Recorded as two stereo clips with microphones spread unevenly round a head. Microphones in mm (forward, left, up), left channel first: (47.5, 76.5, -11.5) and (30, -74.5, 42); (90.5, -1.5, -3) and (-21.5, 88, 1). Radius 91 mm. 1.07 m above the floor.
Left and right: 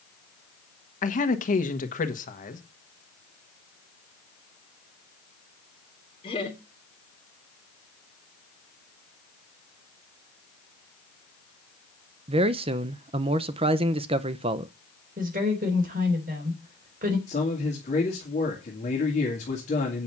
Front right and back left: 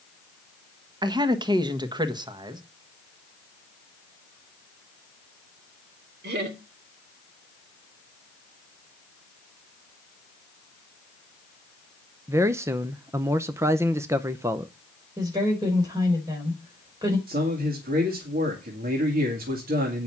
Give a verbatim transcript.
I had occasion to criticize. Very soon, a more surprising discovery followed. It was very good and kind of them, but Some of his greatest work in later years was done in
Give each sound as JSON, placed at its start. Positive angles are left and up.
{"t": 1.0, "sound": "a man speaking", "azimuth_deg": 85, "distance_m": 1.3}
{"t": 6.2, "sound": "laughter", "azimuth_deg": 145, "distance_m": 2.5}
{"t": 12.3, "sound": "a man speaking", "azimuth_deg": -155, "distance_m": 0.6}
{"t": 15.2, "sound": "a woman speaking", "azimuth_deg": -145, "distance_m": 4.0}
{"t": 17.3, "sound": "a man speaking", "azimuth_deg": 125, "distance_m": 2.5}